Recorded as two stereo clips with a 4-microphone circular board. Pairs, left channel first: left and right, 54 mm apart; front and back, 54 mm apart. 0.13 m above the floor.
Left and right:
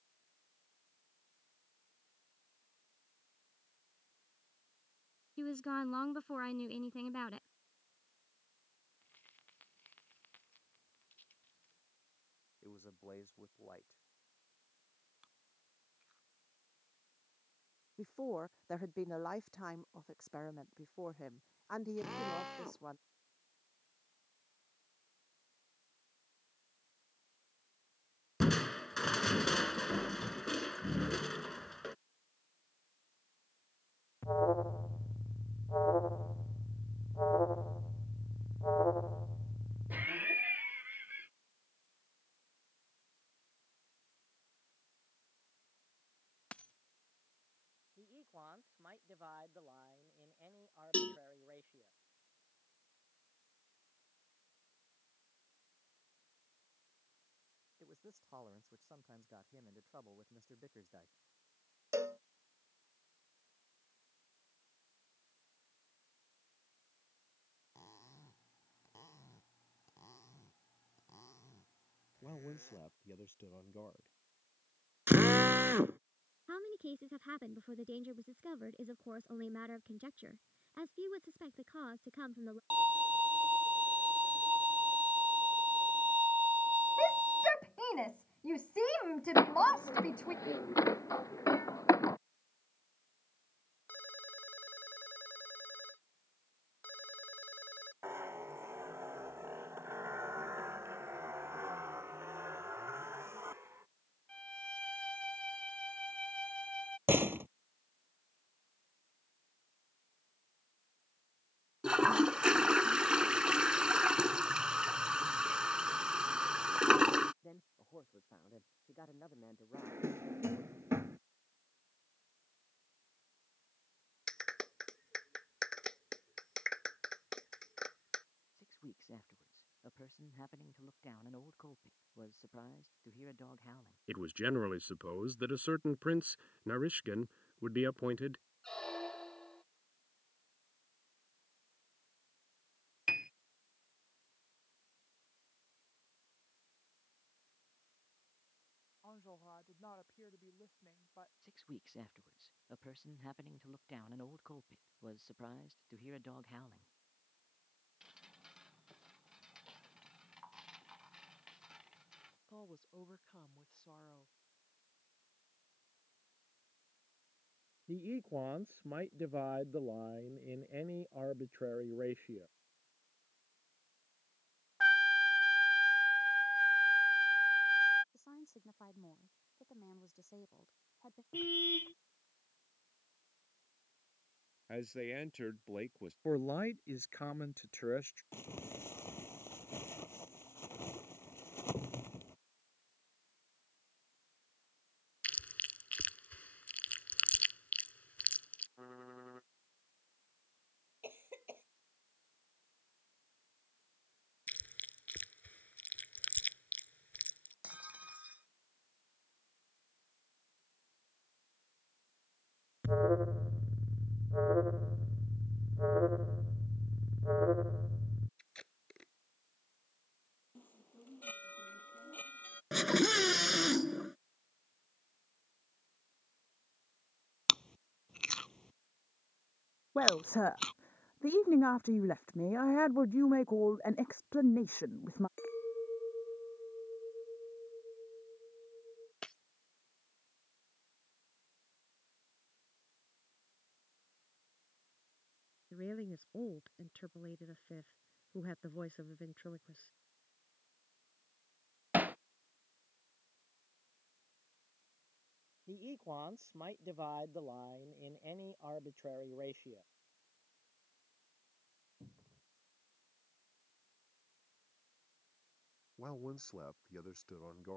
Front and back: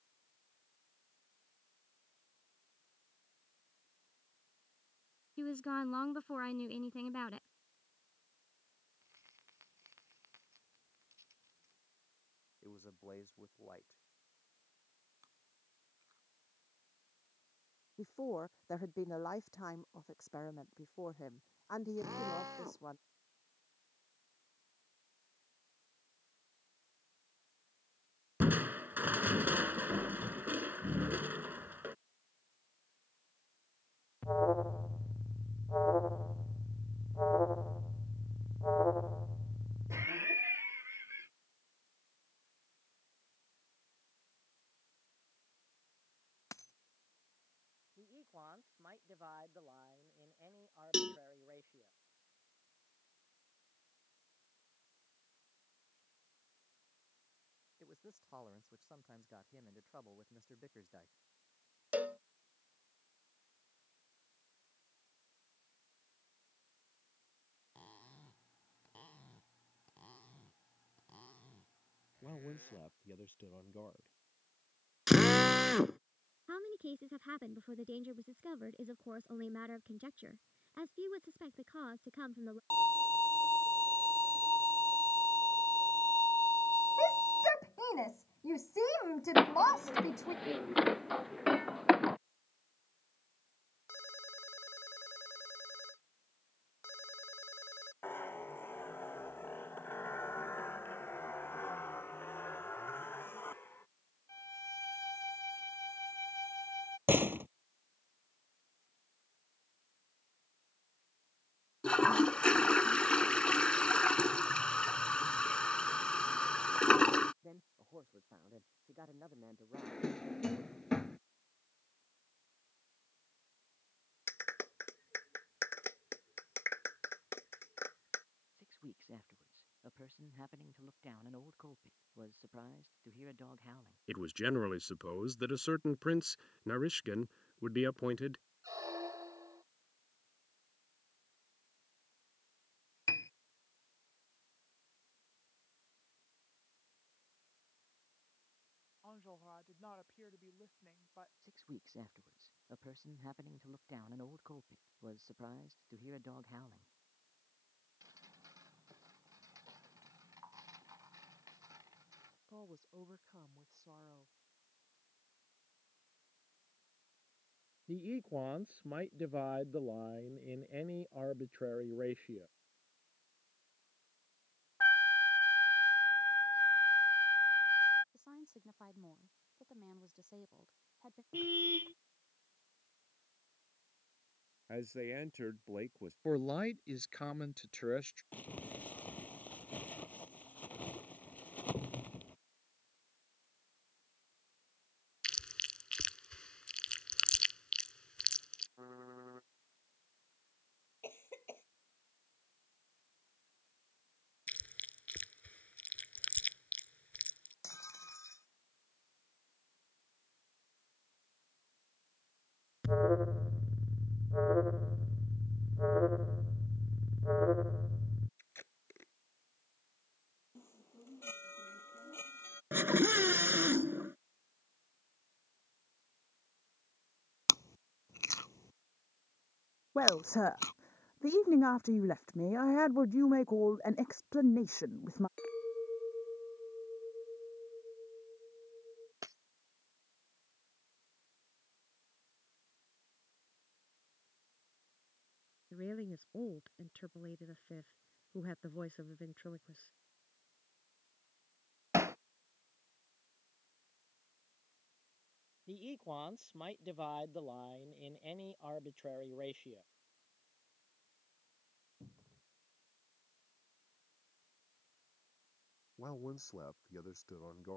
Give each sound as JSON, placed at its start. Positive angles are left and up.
{"t": 5.4, "sound": "a woman speaking", "azimuth_deg": 40}
{"t": 9.0, "sound": "keys jangling", "azimuth_deg": 145}
{"t": 12.6, "sound": "a man speaking", "azimuth_deg": 45}
{"t": 15.2, "sound": "chewing", "azimuth_deg": -160}
{"t": 18.0, "sound": "a woman speaking", "azimuth_deg": 10}
{"t": 22.0, "sound": "a drill", "azimuth_deg": -170}
{"t": 28.4, "sound": "crushing", "azimuth_deg": 170}
{"t": 34.2, "sound": "an alarm", "azimuth_deg": 60}
{"t": 39.9, "sound": "laughter", "azimuth_deg": -145}
{"t": 46.5, "sound": "a dropped coin", "azimuth_deg": 25}
{"t": 48.0, "sound": "a man speaking", "azimuth_deg": -140}
{"t": 50.9, "sound": "a cowbell", "azimuth_deg": 115}
{"t": 57.8, "sound": "a man speaking", "azimuth_deg": -105}
{"t": 61.9, "sound": "a cowbell", "azimuth_deg": -115}
{"t": 67.8, "sound": "cutlery clinking", "azimuth_deg": 65}
{"t": 72.2, "sound": "a man speaking", "azimuth_deg": 55}
{"t": 75.1, "sound": "a drill", "azimuth_deg": -95}
{"t": 76.5, "sound": "a woman speaking", "azimuth_deg": -135}
{"t": 82.7, "sound": "a violin", "azimuth_deg": -35}
{"t": 87.0, "sound": "a shout", "azimuth_deg": 25}
{"t": 89.3, "sound": "a door slam", "azimuth_deg": 90}
{"t": 93.9, "sound": "a ringtone", "azimuth_deg": 40}
{"t": 98.0, "sound": "a zipper", "azimuth_deg": -50}
{"t": 104.3, "sound": "a violin", "azimuth_deg": 20}
{"t": 107.1, "sound": "a door slam", "azimuth_deg": -130}
{"t": 111.8, "sound": "a toilet flushing", "azimuth_deg": -40}
{"t": 117.4, "sound": "a man speaking", "azimuth_deg": 135}
{"t": 119.7, "sound": "a drawer", "azimuth_deg": -80}
{"t": 124.3, "sound": "a clap", "azimuth_deg": 20}
{"t": 128.6, "sound": "a man speaking", "azimuth_deg": 120}
{"t": 134.1, "sound": "a man speaking", "azimuth_deg": -105}
{"t": 138.6, "sound": "a squeak", "azimuth_deg": 170}
{"t": 143.1, "sound": "a piano", "azimuth_deg": -10}
{"t": 149.0, "sound": "a woman speaking", "azimuth_deg": 75}
{"t": 151.4, "sound": "a man speaking", "azimuth_deg": -175}
{"t": 158.0, "sound": "dripping", "azimuth_deg": -170}
{"t": 162.5, "sound": "a woman speaking", "azimuth_deg": 165}
{"t": 167.9, "sound": "a man speaking", "azimuth_deg": -125}
{"t": 174.8, "sound": "a trumpet", "azimuth_deg": -5}
{"t": 178.1, "sound": "a woman speaking", "azimuth_deg": 105}
{"t": 181.3, "sound": "a car horn", "azimuth_deg": 135}
{"t": 184.7, "sound": "a man speaking", "azimuth_deg": -170}
{"t": 186.2, "sound": "a man speaking", "azimuth_deg": 70}
{"t": 188.3, "sound": "crumpling", "azimuth_deg": 60}
{"t": 195.2, "sound": "chewing", "azimuth_deg": 65}
{"t": 198.8, "sound": "typing on a keyboard", "azimuth_deg": -170}
{"t": 201.0, "sound": "a cough", "azimuth_deg": -45}
{"t": 204.5, "sound": "chewing", "azimuth_deg": 50}
{"t": 207.6, "sound": "dishes clattering", "azimuth_deg": -30}
{"t": 212.8, "sound": "an alarm", "azimuth_deg": -100}
{"t": 218.4, "sound": "tape being pulled", "azimuth_deg": 20}
{"t": 220.6, "sound": "a chime", "azimuth_deg": 40}
{"t": 222.7, "sound": "a scream", "azimuth_deg": -175}
{"t": 227.5, "sound": "chewing", "azimuth_deg": 15}
{"t": 229.9, "sound": "a woman speaking", "azimuth_deg": 40}
{"t": 235.4, "sound": "a clink", "azimuth_deg": 65}
{"t": 239.2, "sound": "breaking glass", "azimuth_deg": 165}
{"t": 245.7, "sound": "a woman speaking", "azimuth_deg": 45}
{"t": 251.9, "sound": "hammering", "azimuth_deg": -145}
{"t": 255.7, "sound": "a man speaking", "azimuth_deg": -100}
{"t": 262.0, "sound": "a cupboard door", "azimuth_deg": -135}
{"t": 266.0, "sound": "a man speaking", "azimuth_deg": 15}